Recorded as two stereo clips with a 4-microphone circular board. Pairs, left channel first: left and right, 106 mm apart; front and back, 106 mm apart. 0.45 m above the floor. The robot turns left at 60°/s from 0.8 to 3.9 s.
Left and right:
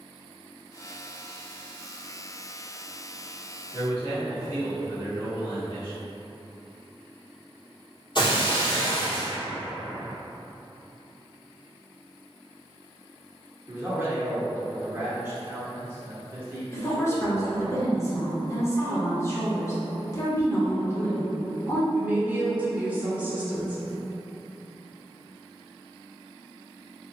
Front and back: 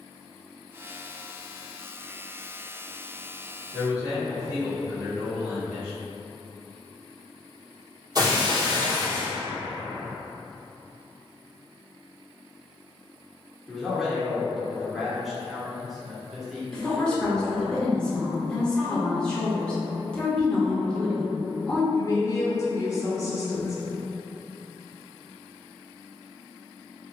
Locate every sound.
3.7 s a man speaking: 120° left, 1.6 m; by 6.0 s 110° left, 1.6 m
8.2 s breaking glass: 130° left, 1.6 m
13.7 s a man speaking: 95° right, 1.1 m
16.7 s a woman speaking: 70° left, 1.0 m
21.9 s a woman speaking: 30° right, 1.0 m